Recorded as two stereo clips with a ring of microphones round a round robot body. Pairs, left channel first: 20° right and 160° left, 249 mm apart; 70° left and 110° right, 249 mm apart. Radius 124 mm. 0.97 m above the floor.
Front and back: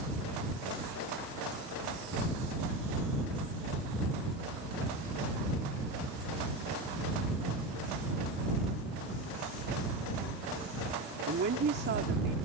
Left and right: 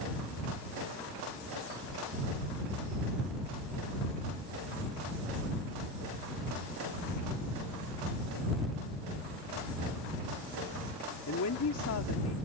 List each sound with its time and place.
11.2 s a woman speaking: 105° left